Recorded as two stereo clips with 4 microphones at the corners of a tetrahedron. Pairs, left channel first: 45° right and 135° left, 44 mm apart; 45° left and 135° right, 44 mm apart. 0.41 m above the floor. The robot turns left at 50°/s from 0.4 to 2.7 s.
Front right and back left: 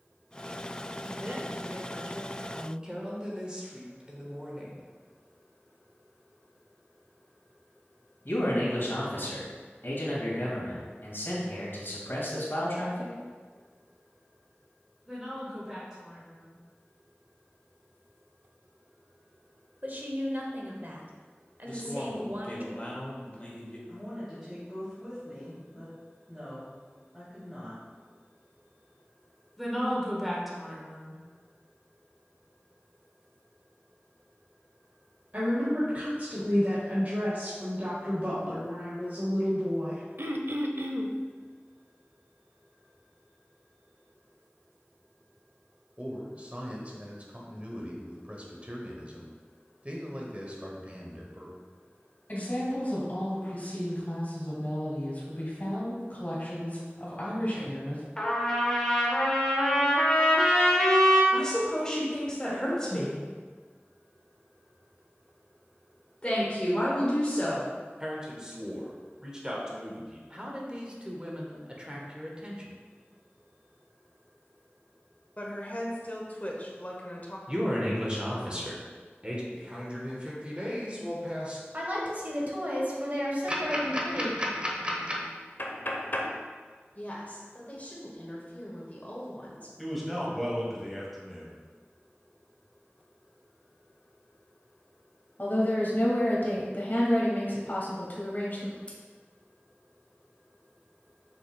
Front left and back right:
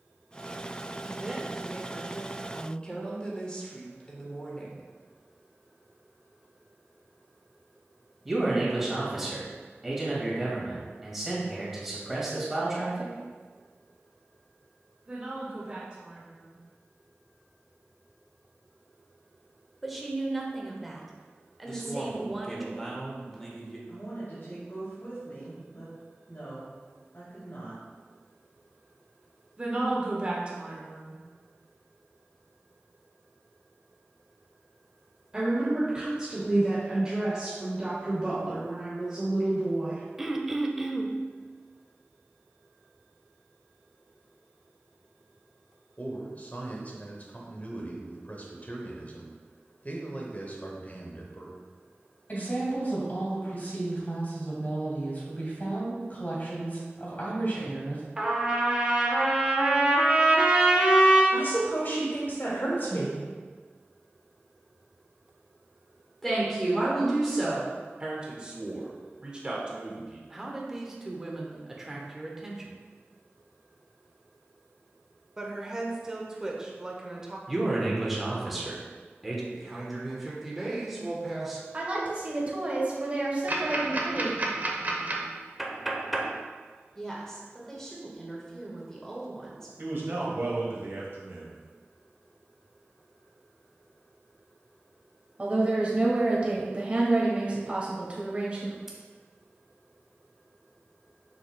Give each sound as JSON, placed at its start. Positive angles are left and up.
{"t": 1.0, "sound": "a woman speaking", "azimuth_deg": 165, "distance_m": 0.9}
{"t": 2.5, "sound": "a woman speaking", "azimuth_deg": 95, "distance_m": 1.4}
{"t": 8.2, "sound": "a man speaking", "azimuth_deg": -55, "distance_m": 2.5}
{"t": 15.1, "sound": "a woman speaking", "azimuth_deg": -170, "distance_m": 1.5}
{"t": 19.8, "sound": "a woman speaking", "azimuth_deg": 140, "distance_m": 1.1}
{"t": 21.6, "sound": "a man speaking", "azimuth_deg": -25, "distance_m": 1.6}
{"t": 23.9, "sound": "a woman speaking", "azimuth_deg": 55, "distance_m": 2.0}
{"t": 29.6, "sound": "a woman speaking", "azimuth_deg": -135, "distance_m": 1.4}
{"t": 35.3, "sound": "a woman speaking", "azimuth_deg": 160, "distance_m": 1.7}
{"t": 40.2, "sound": "throat clearing", "azimuth_deg": 145, "distance_m": 0.6}
{"t": 46.0, "sound": "a man speaking", "azimuth_deg": 85, "distance_m": 1.3}
{"t": 52.3, "sound": "a woman speaking", "azimuth_deg": 0, "distance_m": 2.5}
{"t": 58.2, "sound": "a trumpet", "azimuth_deg": -100, "distance_m": 1.2}
{"t": 61.3, "sound": "a woman speaking", "azimuth_deg": 25, "distance_m": 2.5}
{"t": 66.2, "sound": "a woman speaking", "azimuth_deg": -40, "distance_m": 1.5}
{"t": 68.0, "sound": "a man speaking", "azimuth_deg": -170, "distance_m": 1.3}
{"t": 70.3, "sound": "a man speaking", "azimuth_deg": 160, "distance_m": 1.0}
{"t": 75.4, "sound": "a woman speaking", "azimuth_deg": -65, "distance_m": 1.1}
{"t": 77.5, "sound": "a man speaking", "azimuth_deg": 140, "distance_m": 1.2}
{"t": 79.5, "sound": "a man speaking", "azimuth_deg": 145, "distance_m": 1.3}
{"t": 81.7, "sound": "a woman speaking", "azimuth_deg": 175, "distance_m": 1.7}
{"t": 83.5, "sound": "ticking", "azimuth_deg": -170, "distance_m": 0.9}
{"t": 85.6, "sound": "knocking", "azimuth_deg": -50, "distance_m": 0.7}
{"t": 87.0, "sound": "a woman speaking", "azimuth_deg": -30, "distance_m": 1.6}
{"t": 89.8, "sound": "a man speaking", "azimuth_deg": -135, "distance_m": 1.8}
{"t": 95.4, "sound": "a woman speaking", "azimuth_deg": -80, "distance_m": 1.7}
{"t": 98.9, "sound": "scissors", "azimuth_deg": -65, "distance_m": 1.1}